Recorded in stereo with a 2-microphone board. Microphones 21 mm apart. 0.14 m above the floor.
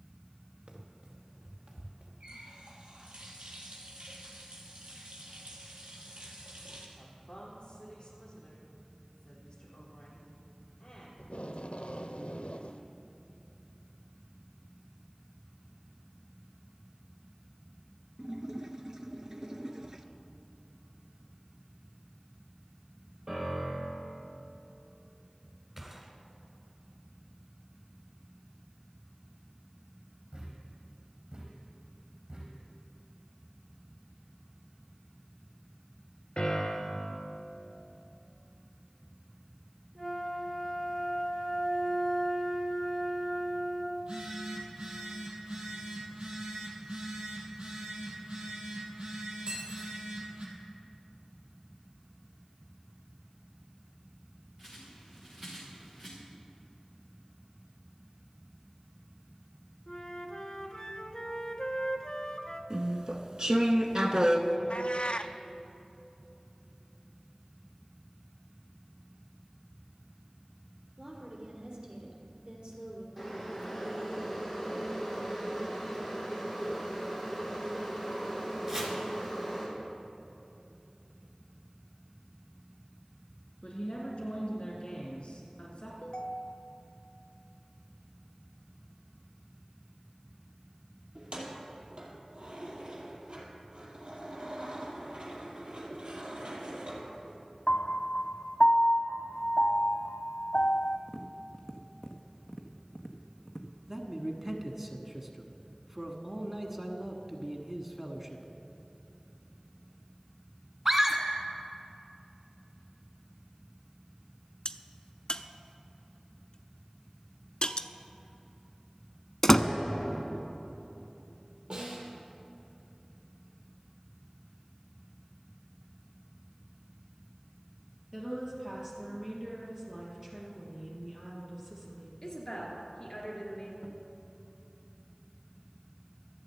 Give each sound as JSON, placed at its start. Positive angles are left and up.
{"t": 0.7, "sound": "running footsteps", "side_deg": -85, "distance_m": 3.5}
{"t": 2.2, "sound": "a running tap", "side_deg": -70, "distance_m": 3.0}
{"t": 7.0, "sound": "a woman speaking", "side_deg": 35, "distance_m": 5.5}
{"t": 11.2, "sound": "tape being pulled", "side_deg": 80, "distance_m": 1.0}
{"t": 18.2, "sound": "a splash", "side_deg": -30, "distance_m": 0.8}
{"t": 23.3, "sound": "a piano", "side_deg": -30, "distance_m": 4.0}
{"t": 25.8, "sound": "a gunshot", "side_deg": -15, "distance_m": 1.6}
{"t": 30.3, "sound": "a thud", "side_deg": -55, "distance_m": 3.5}
{"t": 36.4, "sound": "a piano", "side_deg": 40, "distance_m": 2.0}
{"t": 40.0, "sound": "a flute", "side_deg": 10, "distance_m": 3.0}
{"t": 43.9, "sound": "a phone buzzing", "side_deg": -65, "distance_m": 3.0}
{"t": 49.5, "sound": "cutlery clinking", "side_deg": -65, "distance_m": 5.0}
{"t": 54.6, "sound": "a bird", "side_deg": -20, "distance_m": 5.5}
{"t": 59.9, "sound": "a flute", "side_deg": 30, "distance_m": 1.0}
{"t": 62.7, "sound": "chewing", "side_deg": -40, "distance_m": 0.8}
{"t": 64.7, "sound": "a cat meowing", "side_deg": 70, "distance_m": 0.6}
{"t": 71.0, "sound": "a woman speaking", "side_deg": -60, "distance_m": 3.5}
{"t": 73.2, "sound": "boiling", "side_deg": -10, "distance_m": 4.0}
{"t": 78.7, "sound": "chopping", "side_deg": -25, "distance_m": 2.5}
{"t": 83.6, "sound": "a woman speaking", "side_deg": 55, "distance_m": 5.0}
{"t": 86.0, "sound": "a ringtone", "side_deg": 50, "distance_m": 0.7}
{"t": 91.2, "sound": "keys jangling", "side_deg": -65, "distance_m": 2.5}
{"t": 97.7, "sound": "a piano", "side_deg": 85, "distance_m": 1.1}
{"t": 101.1, "sound": "tapping", "side_deg": 20, "distance_m": 1.7}
{"t": 103.9, "sound": "a man speaking", "side_deg": -20, "distance_m": 1.2}
{"t": 110.8, "sound": "a scream", "side_deg": -25, "distance_m": 1.1}
{"t": 114.7, "sound": "a crack", "side_deg": 50, "distance_m": 0.6}
{"t": 119.4, "sound": "a door slam", "side_deg": 15, "distance_m": 0.7}
{"t": 121.7, "sound": "a snare drum", "side_deg": -60, "distance_m": 3.5}
{"t": 128.1, "sound": "a woman speaking", "side_deg": -20, "distance_m": 4.0}
{"t": 132.2, "sound": "a woman speaking", "side_deg": 30, "distance_m": 2.5}
{"t": 133.8, "sound": "a guitar", "side_deg": -40, "distance_m": 1.8}